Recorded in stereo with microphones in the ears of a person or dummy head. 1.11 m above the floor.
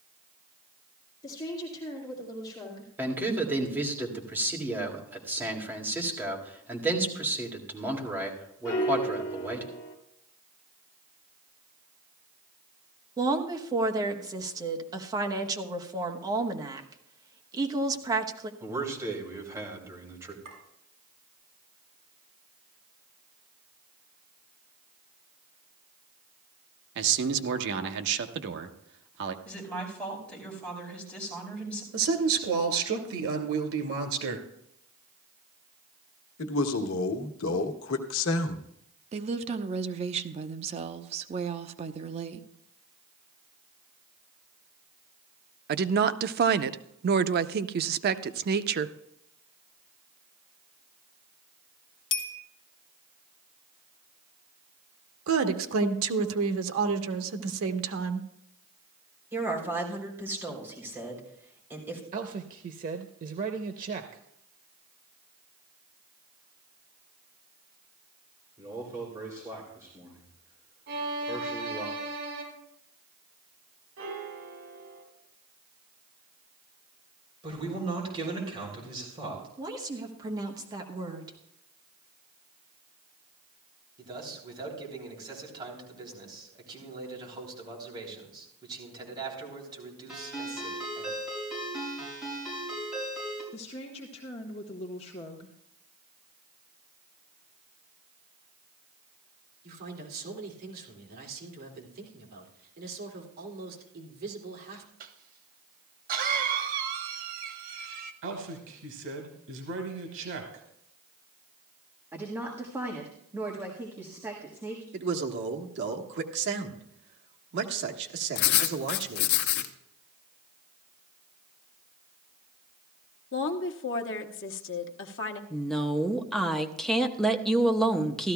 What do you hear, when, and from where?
1.2 s a woman speaking: 25° left (ahead or behind), 2 m
3.0 s a man speaking: 10° right (ahead or behind), 2.5 m
8.7 s a piano: 60° left (ahead or behind), 1.4 m
13.2 s a woman speaking: 20° right (ahead or behind), 1.2 m
18.6 s a man speaking: 15° right (ahead or behind), 2.5 m
20.4 s a clink: 60° right (ahead or behind), 5 m
26.9 s a man speaking: 65° right (ahead or behind), 1.1 m
29.4 s a woman speaking: 5° left (ahead or behind), 5 m
31.9 s a man speaking: 75° right (ahead or behind), 2.5 m
36.4 s a man speaking: 75° left (ahead or behind), 1.1 m
39.1 s a woman speaking: 30° right (ahead or behind), 0.6 m
45.7 s a woman speaking: 50° right (ahead or behind), 0.5 m
52.1 s a bell: 25° left (ahead or behind), 1.1 m
55.3 s a woman speaking: 75° right (ahead or behind), 1.2 m
59.3 s a woman speaking: 15° right (ahead or behind), 3.5 m
62.1 s a man speaking: 40° right (ahead or behind), 0.6 m
68.6 s a man speaking: 15° right (ahead or behind), 3 m
70.9 s a violin: 65° right (ahead or behind), 4 m
74.0 s a piano: 85° right, 3 m
77.4 s a man speaking: 30° right (ahead or behind), 3.5 m
79.6 s a woman speaking: 25° right (ahead or behind), 1.1 m
84.0 s a man speaking: 25° right (ahead or behind), 3 m
90.1 s a ringtone: 5° right (ahead or behind), 6.5 m
93.5 s a woman speaking: 35° left (ahead or behind), 1.0 m
99.6 s a man speaking: 55° right (ahead or behind), 2.5 m
105.0 s a cough: 45° right (ahead or behind), 1.0 m
108.2 s a man speaking: 65° right (ahead or behind), 1.5 m
112.1 s a woman speaking: 15° right (ahead or behind), 1.5 m
114.9 s a man speaking: 65° right (ahead or behind), 1.4 m
118.3 s writing: 55° left (ahead or behind), 0.7 m
123.3 s a woman speaking: 60° left (ahead or behind), 1.0 m
125.5 s a woman speaking: 5° left (ahead or behind), 0.7 m